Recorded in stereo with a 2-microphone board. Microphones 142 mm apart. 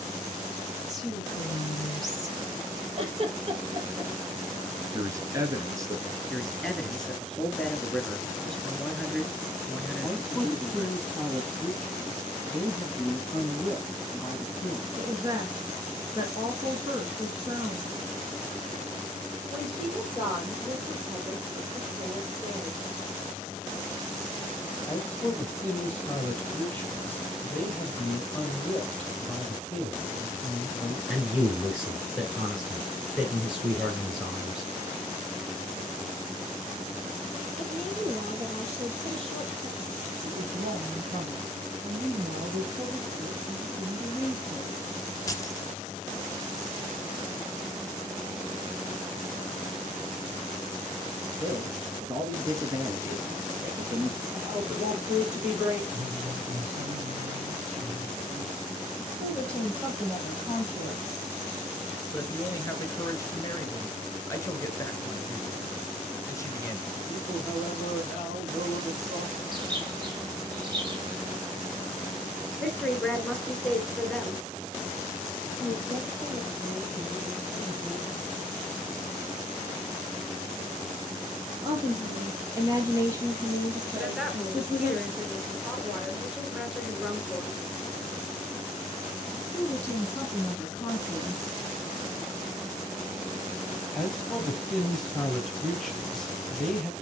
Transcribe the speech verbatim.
Two kilometers. There is evidence that there is evidence that the whole bed of the river is from one hundred to one hundred fifty feet. They have been unlit by the king. What was that? That awful earthquake sound. When she was gone, Mister Peppers took the train upstairs. As for the three scarlet creatures, they have been unlit by the king. And you, Lucy, said Conniston, taking his sweetheart in his arms. It may be well that I should put a short picnic. It was long in coming, and meanwhile reported searching in the newspapers. Still, with all these disadvantages, they continued. I hope it won't prove to be very cold, my son. They still retain something of their contours. But if you only have the courage to marry me, I shall get back my youth. And she began to weep. People, however, now know of its sorrows. Victory bread must be saved for them. There is definitely a hole in every hole, dear. Oftentimes, imagination coming into play. But at that moment, Peter entered with some hot water, which his master had rung for. They still retain something of their contours. As for the thin scarlet breeches, they have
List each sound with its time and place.
0.9 s a woman speaking: centre (ahead or behind), 5 m
3.0 s a giggle: 40° right (ahead or behind), 1.6 m
4.9 s a man speaking: 25° right (ahead or behind), 1.6 m
6.3 s a man speaking: 5° left (ahead or behind), 1.2 m
10.0 s a man speaking: 10° left (ahead or behind), 5.5 m
15.0 s a woman speaking: 30° right (ahead or behind), 1.3 m
19.5 s a woman speaking: 25° right (ahead or behind), 3 m
24.9 s a man speaking: 15° left (ahead or behind), 2.5 m
31.1 s a man speaking: 5° right (ahead or behind), 1.9 m
37.6 s a woman speaking: 40° right (ahead or behind), 2.5 m
40.2 s a woman speaking: 35° right (ahead or behind), 2 m
45.3 s keys jangling: 25° left (ahead or behind), 0.9 m
51.4 s a man speaking: 25° right (ahead or behind), 1.5 m
54.3 s a woman speaking: 10° right (ahead or behind), 5 m
55.9 s a man speaking: 40° right (ahead or behind), 3.5 m
59.0 s a woman speaking: 10° left (ahead or behind), 4.5 m
62.1 s a man speaking: 20° left (ahead or behind), 1.6 m
67.1 s a man speaking: 5° right (ahead or behind), 4.5 m
69.5 s a bird: 30° right (ahead or behind), 3 m
72.6 s a woman speaking: 5° left (ahead or behind), 1.5 m
75.6 s a woman speaking: 15° left (ahead or behind), 3 m
81.6 s a woman speaking: 25° right (ahead or behind), 3 m
84.0 s a woman speaking: 5° right (ahead or behind), 1.8 m
89.3 s a woman speaking: 15° left (ahead or behind), 1.9 m
94.0 s a man speaking: 5° left (ahead or behind), 2.0 m